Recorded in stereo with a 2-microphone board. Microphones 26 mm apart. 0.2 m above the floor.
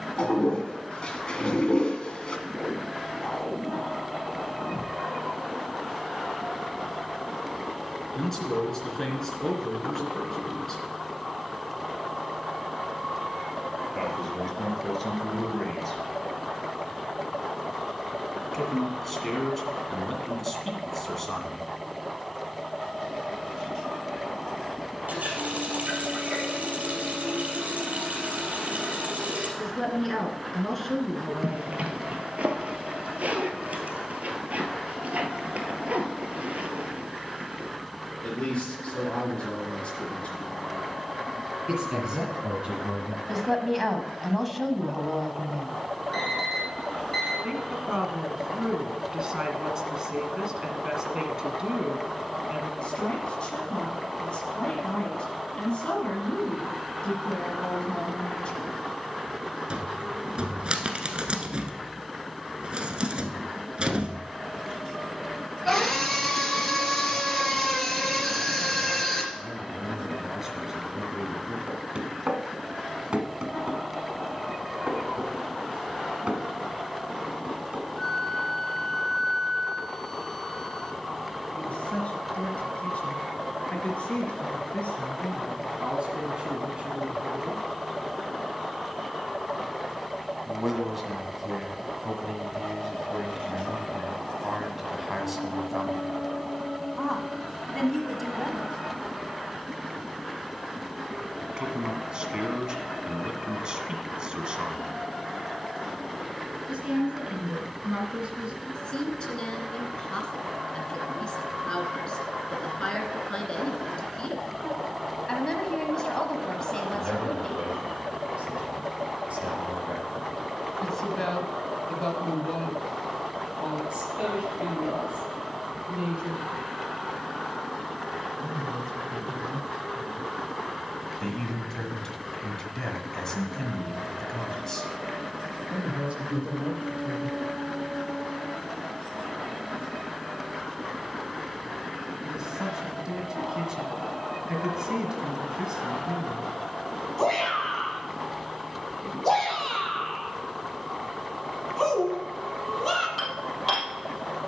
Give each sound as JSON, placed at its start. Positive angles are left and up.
{"t": 0.2, "sound": "a toilet flushing", "side_deg": 40, "distance_m": 1.7}
{"t": 2.5, "sound": "a whoosh", "side_deg": 20, "distance_m": 1.0}
{"t": 8.2, "sound": "a man speaking", "side_deg": 20, "distance_m": 3.0}
{"t": 13.9, "sound": "a man speaking", "side_deg": 5, "distance_m": 3.0}
{"t": 18.4, "sound": "a man speaking", "side_deg": 10, "distance_m": 2.0}
{"t": 25.1, "sound": "a running tap", "side_deg": -80, "distance_m": 3.5}
{"t": 29.6, "sound": "a woman speaking", "side_deg": 5, "distance_m": 2.0}
{"t": 31.4, "sound": "a zipper", "side_deg": -75, "distance_m": 1.3}
{"t": 38.2, "sound": "a man speaking", "side_deg": 45, "distance_m": 3.5}
{"t": 41.7, "sound": "a man speaking", "side_deg": -30, "distance_m": 2.0}
{"t": 43.3, "sound": "a woman speaking", "side_deg": -5, "distance_m": 1.0}
{"t": 46.1, "sound": "an alarm clock", "side_deg": 15, "distance_m": 4.0}
{"t": 47.4, "sound": "a woman speaking", "side_deg": -25, "distance_m": 1.5}
{"t": 52.8, "sound": "a woman speaking", "side_deg": 40, "distance_m": 1.8}
{"t": 59.7, "sound": "a cupboard door", "side_deg": -40, "distance_m": 1.0}
{"t": 65.7, "sound": "a scream", "side_deg": 5, "distance_m": 3.5}
{"t": 69.3, "sound": "a man speaking", "side_deg": -20, "distance_m": 2.5}
{"t": 71.7, "sound": "knocking", "side_deg": -45, "distance_m": 1.2}
{"t": 78.0, "sound": "a flute", "side_deg": 15, "distance_m": 0.9}
{"t": 81.6, "sound": "a man speaking", "side_deg": 55, "distance_m": 2.5}
{"t": 85.8, "sound": "a man speaking", "side_deg": -45, "distance_m": 1.6}
{"t": 90.5, "sound": "a man speaking", "side_deg": -10, "distance_m": 1.5}
{"t": 97.0, "sound": "a woman speaking", "side_deg": 0, "distance_m": 1.5}
{"t": 101.4, "sound": "a man speaking", "side_deg": -35, "distance_m": 1.3}
{"t": 106.7, "sound": "a woman speaking", "side_deg": -40, "distance_m": 2.5}
{"t": 108.7, "sound": "a woman speaking", "side_deg": 35, "distance_m": 2.0}
{"t": 115.3, "sound": "a woman speaking", "side_deg": 25, "distance_m": 1.0}
{"t": 116.9, "sound": "a man speaking", "side_deg": -55, "distance_m": 4.5}
{"t": 120.8, "sound": "a woman speaking", "side_deg": 15, "distance_m": 1.2}
{"t": 123.9, "sound": "a woman speaking", "side_deg": -40, "distance_m": 4.0}
{"t": 128.4, "sound": "a woman speaking", "side_deg": 15, "distance_m": 5.0}
{"t": 131.2, "sound": "a man speaking", "side_deg": 20, "distance_m": 1.4}
{"t": 135.7, "sound": "a woman speaking", "side_deg": -50, "distance_m": 4.5}
{"t": 142.2, "sound": "a man speaking", "side_deg": -25, "distance_m": 1.6}
{"t": 147.2, "sound": "a shout", "side_deg": 15, "distance_m": 1.8}
{"t": 153.2, "sound": "dishes clattering", "side_deg": 5, "distance_m": 3.5}